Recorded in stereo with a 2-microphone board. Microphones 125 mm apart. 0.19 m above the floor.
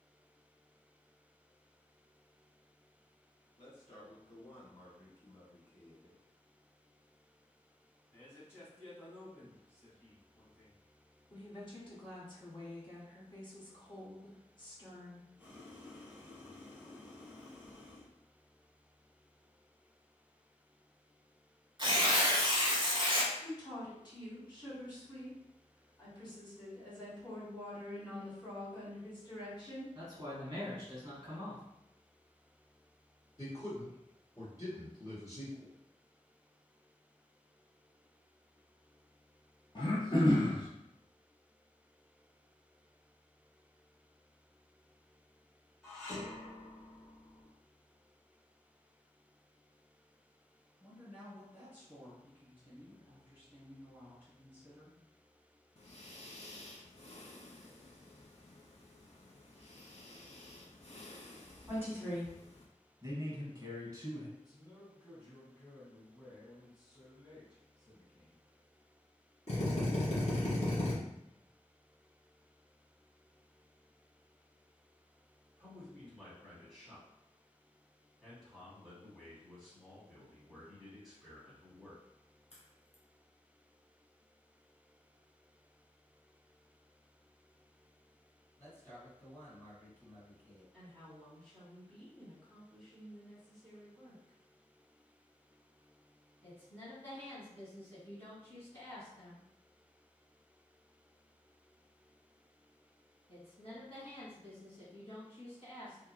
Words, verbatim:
Let's start with the one Mark Ricky fabricated. There's a chest yet unopened, said he, pointing. When he ventured to glance her way again, her face was cold, stern. Who taught it to you, sugar sweet? I persisted as I poured water in on the frog under his direction. That's why the marriage does not come off. They couldn't or didn't live as equal. Wonder now what that's for, he continued, after standing a while to consider. Twenty-three. They made him carry two eggs. It's no good you're going away when it's so late, said the king. Come with me to my private shop. And Tom led the way to a small building where he did experimental work. Let's start with the one Mark Ricky fabricated. And how long shall we be in accomplishing the necessary work? It's none of the hands' business if you don't choose to ask them. It's none of the hands' business if you don't choose to ask them.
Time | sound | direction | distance
3.6 | a man speaking | 45° left (ahead or behind) | 1.7 m
8.1 | a man speaking | 20° left (ahead or behind) | 1.6 m
11.3 | a woman speaking | 40° left (ahead or behind) | 1.2 m
15.4 | boiling | 5° right (ahead or behind) | 1.0 m
21.8 | tearing paper | 35° right (ahead or behind) | 0.6 m
23.4 | a woman speaking | 35° left (ahead or behind) | 1.6 m
29.9 | a man speaking | 35° right (ahead or behind) | 1.5 m
33.4 | a man speaking | 30° left (ahead or behind) | 1.9 m
39.8 | throat clearing | 40° left (ahead or behind) | 0.8 m
45.8 | dishes clattering | 5° right (ahead or behind) | 1.6 m
50.8 | a woman speaking | 15° right (ahead or behind) | 1.7 m
55.8 | breathing | 55° left (ahead or behind) | 0.5 m
61.7 | a woman speaking | 15° right (ahead or behind) | 1.9 m
63.0 | a man speaking | 30° right (ahead or behind) | 1.1 m
64.4 | a man speaking | 35° left (ahead or behind) | 1.8 m
69.5 | a drill | 60° left (ahead or behind) | 1.7 m
75.6 | a man speaking | centre (ahead or behind) | 1.6 m
82.5 | a crack | 60° left (ahead or behind) | 1.2 m
88.6 | a man speaking | 20° left (ahead or behind) | 1.9 m
90.7 | a woman speaking | 5° left (ahead or behind) | 1.7 m
96.4 | a woman speaking | 20° left (ahead or behind) | 1.0 m
103.3 | a woman speaking | 50° left (ahead or behind) | 1.7 m